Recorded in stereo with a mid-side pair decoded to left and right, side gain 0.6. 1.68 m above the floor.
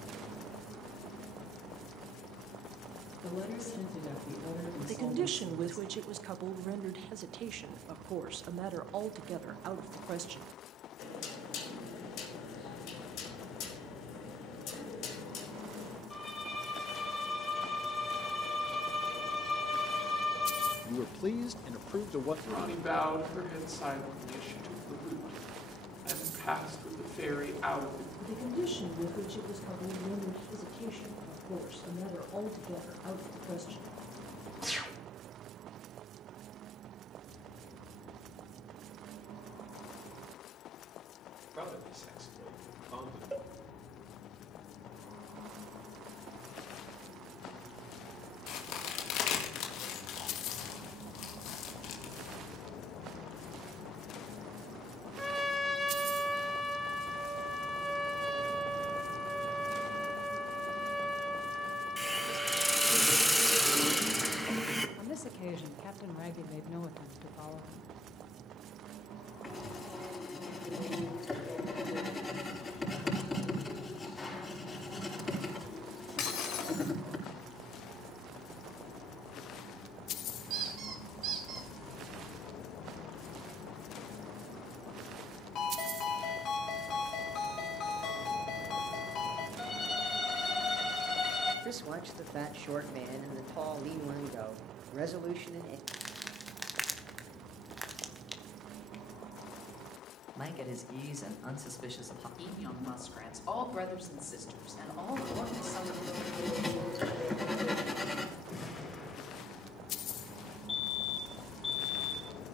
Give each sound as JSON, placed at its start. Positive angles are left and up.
{"t": 3.2, "sound": "a woman speaking", "azimuth_deg": 30, "distance_m": 3.0}
{"t": 4.8, "sound": "a woman speaking", "azimuth_deg": -60, "distance_m": 1.0}
{"t": 11.0, "sound": "knocking", "azimuth_deg": 70, "distance_m": 5.0}
{"t": 16.1, "sound": "a violin", "azimuth_deg": 15, "distance_m": 6.5}
{"t": 20.9, "sound": "a man speaking", "azimuth_deg": 25, "distance_m": 0.5}
{"t": 22.4, "sound": "a woman speaking", "azimuth_deg": 5, "distance_m": 4.5}
{"t": 28.2, "sound": "a woman speaking", "azimuth_deg": 10, "distance_m": 2.5}
{"t": 34.6, "sound": "a gunshot", "azimuth_deg": -5, "distance_m": 4.0}
{"t": 41.5, "sound": "a man speaking", "azimuth_deg": -10, "distance_m": 4.0}
{"t": 43.3, "sound": "a cowbell", "azimuth_deg": -10, "distance_m": 1.2}
{"t": 48.5, "sound": "a crack", "azimuth_deg": 70, "distance_m": 2.0}
{"t": 55.2, "sound": "a trumpet", "azimuth_deg": 5, "distance_m": 1.7}
{"t": 62.0, "sound": "a hiss", "azimuth_deg": 0, "distance_m": 1.2}
{"t": 65.0, "sound": "a woman speaking", "azimuth_deg": 45, "distance_m": 1.2}
{"t": 69.4, "sound": "writing", "azimuth_deg": 20, "distance_m": 5.5}
{"t": 76.2, "sound": "breaking glass", "azimuth_deg": 70, "distance_m": 5.5}
{"t": 80.5, "sound": "a squeak", "azimuth_deg": -60, "distance_m": 4.5}
{"t": 85.5, "sound": "a ringtone", "azimuth_deg": 50, "distance_m": 3.0}
{"t": 89.6, "sound": "a violin", "azimuth_deg": 15, "distance_m": 6.5}
{"t": 91.7, "sound": "a man speaking", "azimuth_deg": -50, "distance_m": 1.0}
{"t": 95.9, "sound": "crumpling", "azimuth_deg": -5, "distance_m": 1.2}
{"t": 100.3, "sound": "a man speaking", "azimuth_deg": 0, "distance_m": 2.5}
{"t": 102.4, "sound": "a woman speaking", "azimuth_deg": 35, "distance_m": 4.5}
{"t": 105.2, "sound": "writing", "azimuth_deg": 15, "distance_m": 3.5}
{"t": 108.5, "sound": "an explosion", "azimuth_deg": 30, "distance_m": 5.5}
{"t": 110.7, "sound": "a fire alarm", "azimuth_deg": 20, "distance_m": 5.0}